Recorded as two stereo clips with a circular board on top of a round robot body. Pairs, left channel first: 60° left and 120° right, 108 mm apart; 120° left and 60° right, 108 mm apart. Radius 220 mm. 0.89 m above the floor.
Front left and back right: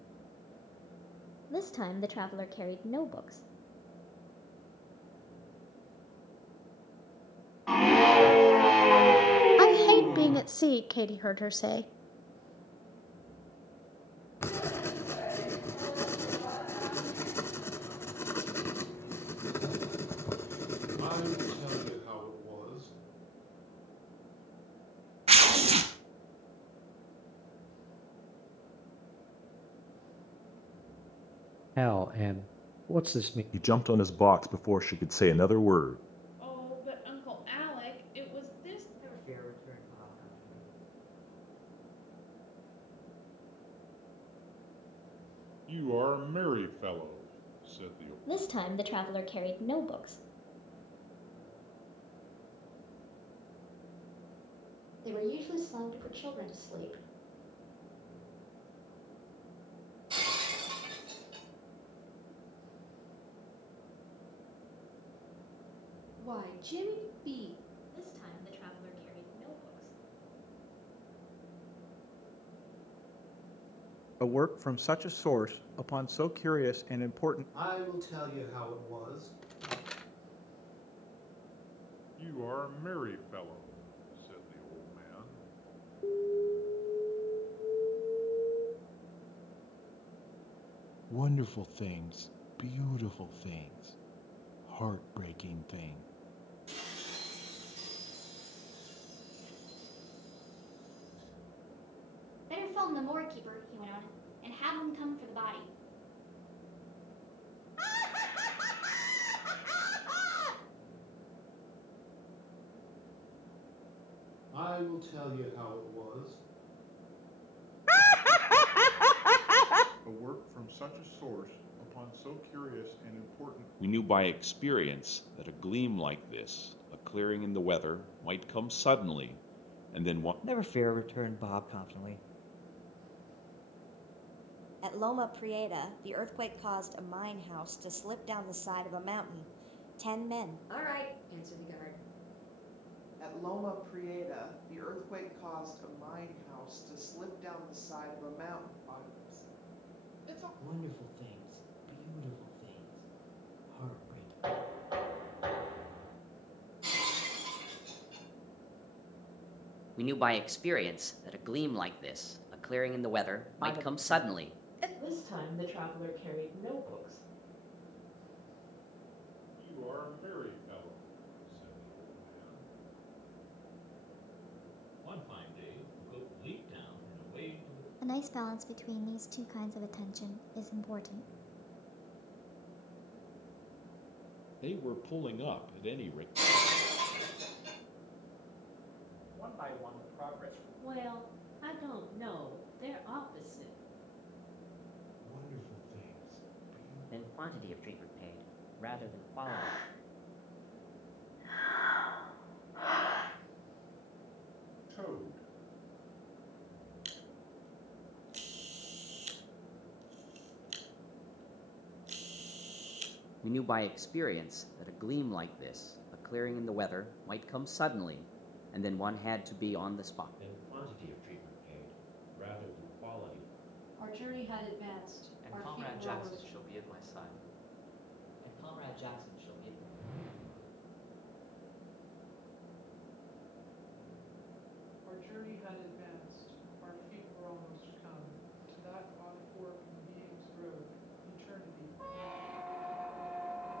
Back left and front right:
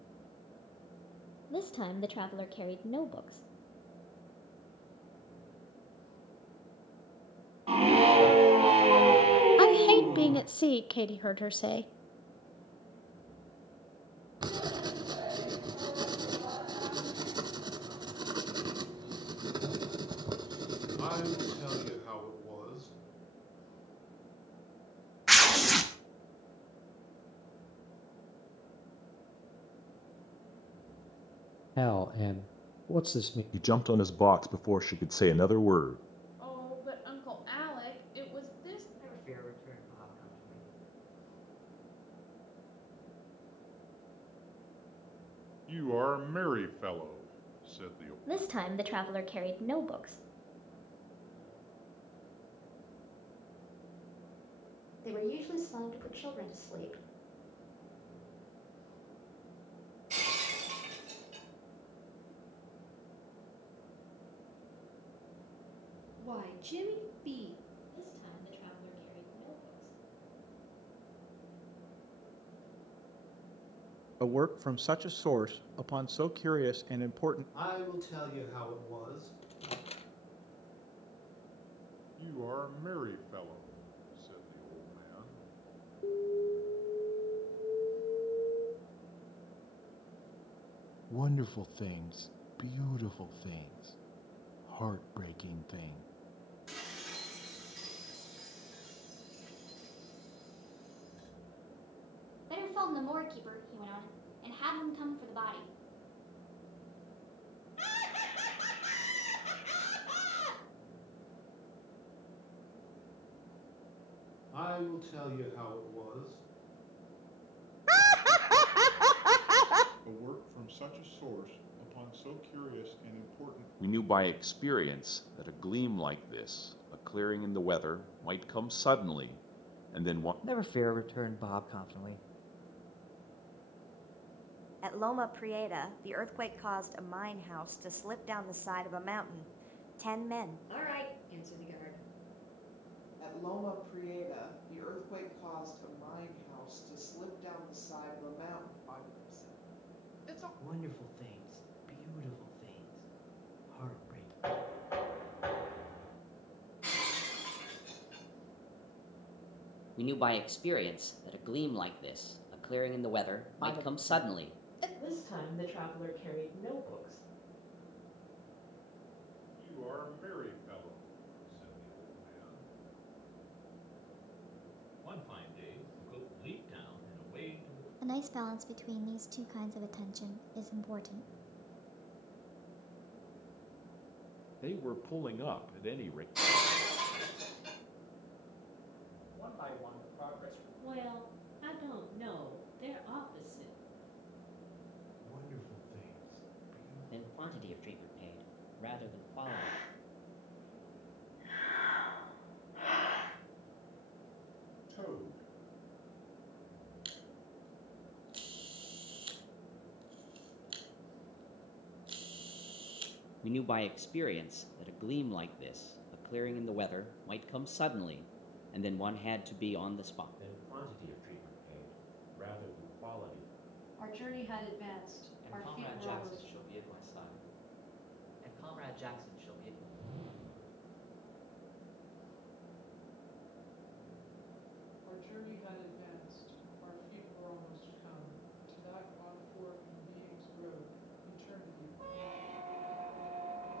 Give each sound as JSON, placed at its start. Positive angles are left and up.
{"t": 1.5, "sound": "a woman speaking", "azimuth_deg": 105, "distance_m": 1.0}
{"t": 7.7, "sound": "a scream", "azimuth_deg": -30, "distance_m": 3.5}
{"t": 9.6, "sound": "a woman speaking", "azimuth_deg": 100, "distance_m": 0.9}
{"t": 14.4, "sound": "writing", "azimuth_deg": -10, "distance_m": 0.9}
{"t": 21.0, "sound": "a man speaking", "azimuth_deg": -150, "distance_m": 4.0}
{"t": 25.3, "sound": "tearing paper", "azimuth_deg": -150, "distance_m": 1.6}
{"t": 31.8, "sound": "a man speaking", "azimuth_deg": 165, "distance_m": 0.7}
{"t": 33.5, "sound": "a man speaking", "azimuth_deg": 100, "distance_m": 0.7}
{"t": 36.4, "sound": "a woman speaking", "azimuth_deg": 65, "distance_m": 3.0}
{"t": 39.0, "sound": "a man speaking", "azimuth_deg": -155, "distance_m": 9.0}
{"t": 45.7, "sound": "a man speaking", "azimuth_deg": -145, "distance_m": 1.3}
{"t": 48.3, "sound": "a woman speaking", "azimuth_deg": 20, "distance_m": 1.8}
{"t": 55.0, "sound": "a woman speaking", "azimuth_deg": -170, "distance_m": 4.5}
{"t": 60.1, "sound": "breaking glass", "azimuth_deg": -75, "distance_m": 3.0}
{"t": 66.2, "sound": "a woman speaking", "azimuth_deg": -70, "distance_m": 4.0}
{"t": 67.9, "sound": "a woman speaking", "azimuth_deg": 145, "distance_m": 7.0}
{"t": 74.2, "sound": "a man speaking", "azimuth_deg": -5, "distance_m": 0.5}
{"t": 77.5, "sound": "a man speaking", "azimuth_deg": 180, "distance_m": 5.5}
{"t": 79.4, "sound": "a microwave", "azimuth_deg": 145, "distance_m": 1.1}
{"t": 82.2, "sound": "a man speaking", "azimuth_deg": -15, "distance_m": 1.3}
{"t": 86.0, "sound": "an alarm", "azimuth_deg": 110, "distance_m": 1.5}
{"t": 91.1, "sound": "a man speaking", "azimuth_deg": 80, "distance_m": 0.7}
{"t": 96.7, "sound": "dishes clattering", "azimuth_deg": -150, "distance_m": 9.5}
{"t": 102.5, "sound": "a woman speaking", "azimuth_deg": -105, "distance_m": 3.5}
{"t": 107.8, "sound": "laughter", "azimuth_deg": 125, "distance_m": 3.0}
{"t": 114.5, "sound": "a man speaking", "azimuth_deg": -160, "distance_m": 3.0}
{"t": 117.9, "sound": "laughter", "azimuth_deg": -5, "distance_m": 0.6}
{"t": 120.0, "sound": "a man speaking", "azimuth_deg": -55, "distance_m": 2.0}
{"t": 123.8, "sound": "a man speaking", "azimuth_deg": 70, "distance_m": 0.9}
{"t": 130.4, "sound": "a man speaking", "azimuth_deg": 80, "distance_m": 0.9}
{"t": 134.8, "sound": "a woman speaking", "azimuth_deg": -130, "distance_m": 1.2}
{"t": 140.7, "sound": "a woman speaking", "azimuth_deg": 125, "distance_m": 3.0}
{"t": 143.2, "sound": "a woman speaking", "azimuth_deg": 160, "distance_m": 3.0}
{"t": 148.9, "sound": "a woman speaking", "azimuth_deg": -155, "distance_m": 3.5}
{"t": 150.6, "sound": "a man speaking", "azimuth_deg": -160, "distance_m": 3.0}
{"t": 154.4, "sound": "knocking", "azimuth_deg": -170, "distance_m": 6.0}
{"t": 156.8, "sound": "breaking glass", "azimuth_deg": -165, "distance_m": 8.0}
{"t": 160.0, "sound": "a man speaking", "azimuth_deg": 150, "distance_m": 1.6}
{"t": 163.6, "sound": "a woman speaking", "azimuth_deg": 165, "distance_m": 1.7}
{"t": 165.0, "sound": "a woman speaking", "azimuth_deg": -175, "distance_m": 7.0}
{"t": 169.6, "sound": "a man speaking", "azimuth_deg": -140, "distance_m": 8.5}
{"t": 175.0, "sound": "a man speaking", "azimuth_deg": -145, "distance_m": 9.0}
{"t": 178.0, "sound": "a woman speaking", "azimuth_deg": 0, "distance_m": 1.2}
{"t": 184.6, "sound": "a man speaking", "azimuth_deg": 50, "distance_m": 1.4}
{"t": 186.3, "sound": "breaking glass", "azimuth_deg": -150, "distance_m": 8.5}
{"t": 189.4, "sound": "a man speaking", "azimuth_deg": 165, "distance_m": 7.5}
{"t": 190.8, "sound": "a woman speaking", "azimuth_deg": -60, "distance_m": 2.5}
{"t": 195.2, "sound": "a man speaking", "azimuth_deg": -135, "distance_m": 4.5}
{"t": 197.1, "sound": "a man speaking", "azimuth_deg": 130, "distance_m": 2.5}
{"t": 199.5, "sound": "breathing", "azimuth_deg": 120, "distance_m": 0.6}
{"t": 204.9, "sound": "a man speaking", "azimuth_deg": 160, "distance_m": 8.0}
{"t": 207.1, "sound": "a camera shutter", "azimuth_deg": -105, "distance_m": 2.0}
{"t": 213.4, "sound": "a man speaking", "azimuth_deg": 120, "distance_m": 0.8}
{"t": 220.4, "sound": "a man speaking", "azimuth_deg": -125, "distance_m": 5.0}
{"t": 224.0, "sound": "a woman speaking", "azimuth_deg": -160, "distance_m": 9.5}
{"t": 225.4, "sound": "a man speaking", "azimuth_deg": 145, "distance_m": 4.0}
{"t": 228.4, "sound": "a man speaking", "azimuth_deg": 25, "distance_m": 4.0}
{"t": 229.8, "sound": "a whoosh", "azimuth_deg": -45, "distance_m": 1.4}
{"t": 235.0, "sound": "a woman speaking", "azimuth_deg": 165, "distance_m": 5.5}
{"t": 242.0, "sound": "a squeak", "azimuth_deg": -40, "distance_m": 1.0}